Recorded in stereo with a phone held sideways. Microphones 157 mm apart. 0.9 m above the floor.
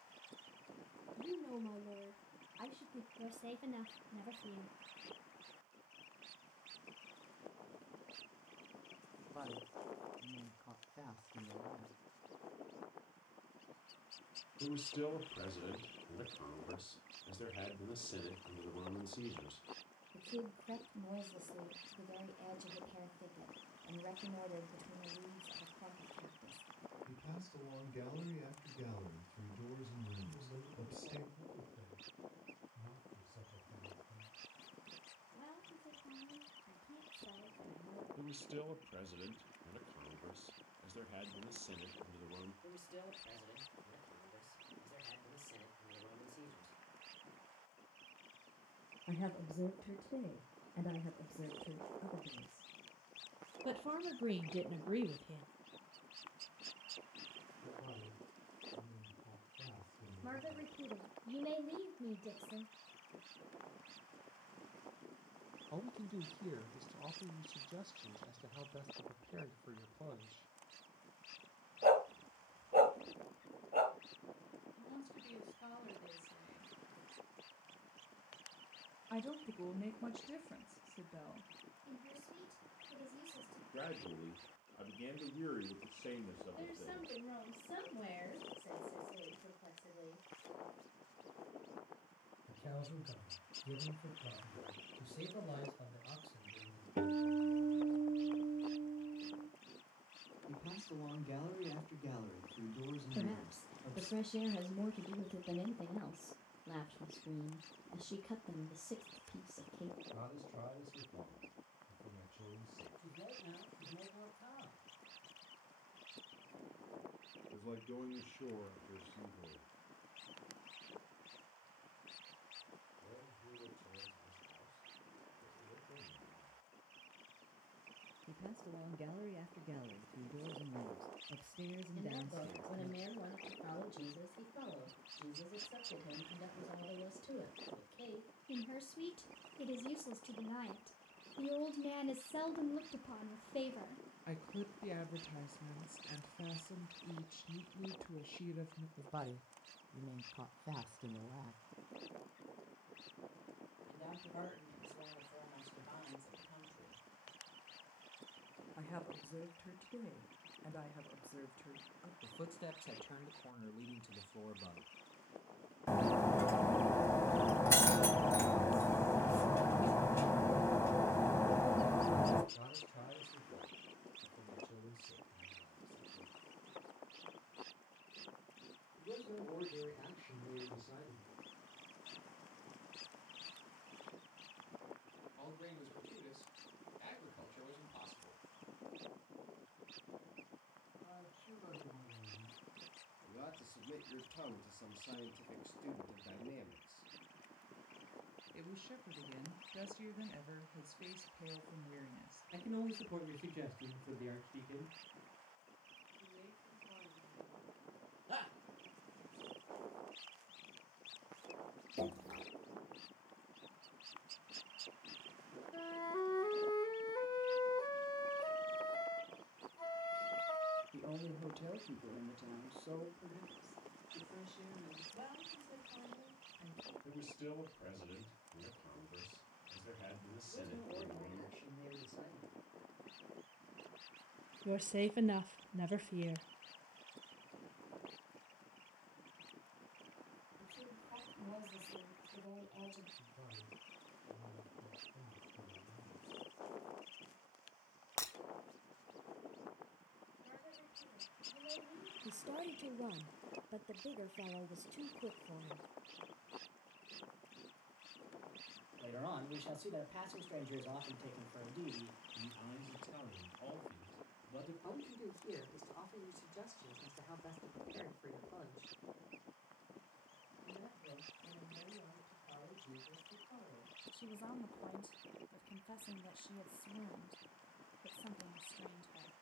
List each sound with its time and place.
1.2 s a woman speaking: 15° right (ahead or behind), 1.2 m
3.2 s a woman speaking: 50° right (ahead or behind), 1.0 m
9.2 s a woman speaking: 5° right (ahead or behind), 1.3 m
14.6 s a man speaking: 35° left (ahead or behind), 2.5 m
20.1 s a woman speaking: 55° right (ahead or behind), 1.4 m
27.1 s a man speaking: 70° left (ahead or behind), 4 m
30.2 s a man speaking: 60° right (ahead or behind), 4.5 m
35.4 s a woman speaking: 55° left (ahead or behind), 1.5 m
38.2 s a man speaking: 40° right (ahead or behind), 0.9 m
42.6 s a man speaking: 60° left (ahead or behind), 3 m
49.1 s a woman speaking: 65° left (ahead or behind), 1.0 m
53.6 s a woman speaking: 40° right (ahead or behind), 0.7 m
57.6 s a woman speaking: 75° left (ahead or behind), 3.5 m
60.2 s a woman speaking: 20° right (ahead or behind), 1.0 m
65.7 s a man speaking: 30° right (ahead or behind), 0.6 m
71.8 s a dog barking: 75° right (ahead or behind), 1.8 m
74.8 s a woman speaking: 80° left, 2.5 m
79.1 s a woman speaking: centre (ahead or behind), 1.1 m
81.8 s a woman speaking: 75° right (ahead or behind), 5.5 m
83.7 s a man speaking: 55° left (ahead or behind), 1.2 m
86.5 s a woman speaking: 65° left (ahead or behind), 5 m
92.5 s a man speaking: 80° left, 4.5 m
97.0 s a guitar: 55° right (ahead or behind), 0.7 m
100.5 s a man speaking: 45° left (ahead or behind), 2.5 m
103.1 s a woman speaking: 5° left (ahead or behind), 1.3 m
110.1 s a man speaking: 55° right (ahead or behind), 4.5 m
113.0 s a man speaking: 70° left (ahead or behind), 5 m
117.5 s a man speaking: 50° left (ahead or behind), 1.0 m
123.0 s a man speaking: 60° left (ahead or behind), 3.5 m
128.3 s a man speaking: 60° right (ahead or behind), 0.5 m
131.9 s a woman speaking: 80° left, 4 m
138.5 s a woman speaking: 35° left (ahead or behind), 0.6 m
144.3 s a woman speaking: 65° left (ahead or behind), 0.8 m
149.0 s a woman speaking: 25° right (ahead or behind), 0.6 m
153.9 s a woman speaking: 60° left (ahead or behind), 5.5 m
158.8 s a woman speaking: 10° left (ahead or behind), 1.1 m
162.2 s a man speaking: 35° left (ahead or behind), 1.0 m
165.9 s breaking glass: 15° left (ahead or behind), 1.0 m
172.5 s a man speaking: 70° left (ahead or behind), 4 m
179.0 s a man speaking: 35° left (ahead or behind), 3.5 m
185.3 s a man speaking: 55° left (ahead or behind), 4 m
191.0 s a man speaking: 40° left (ahead or behind), 3 m
193.3 s a man speaking: 60° left (ahead or behind), 1.4 m
198.5 s a woman speaking: 70° right (ahead or behind), 1.1 m
202.5 s a man speaking: 65° right (ahead or behind), 1.8 m
206.1 s a woman speaking: 70° right (ahead or behind), 3.5 m
208.3 s a shout: 45° right (ahead or behind), 0.7 m
212.0 s dripping: 80° right, 4.5 m
215.7 s a flute: 25° left (ahead or behind), 0.6 m
220.9 s a woman speaking: 40° right (ahead or behind), 1.3 m
223.2 s a woman speaking: 5° right (ahead or behind), 2.5 m
225.1 s a woman speaking: 60° right (ahead or behind), 3 m
227.0 s a man speaking: 80° left, 5 m
230.4 s a man speaking: 55° left (ahead or behind), 2.5 m
234.7 s a woman speaking: 55° right (ahead or behind), 0.5 m
240.6 s a woman speaking: 45° right (ahead or behind), 3.5 m
243.2 s a woman speaking: 80° right, 4 m
248.2 s breaking glass: 20° left (ahead or behind), 0.5 m
250.4 s a woman speaking: 60° right (ahead or behind), 4.5 m
252.2 s a woman speaking: 50° right (ahead or behind), 0.6 m
259.0 s a man speaking: 40° right (ahead or behind), 2 m
262.4 s a man speaking: 60° left (ahead or behind), 1.7 m
264.8 s a man speaking: 15° left (ahead or behind), 3 m
270.6 s a woman speaking: 75° left (ahead or behind), 4.5 m
274.1 s a woman speaking: 35° left (ahead or behind), 0.9 m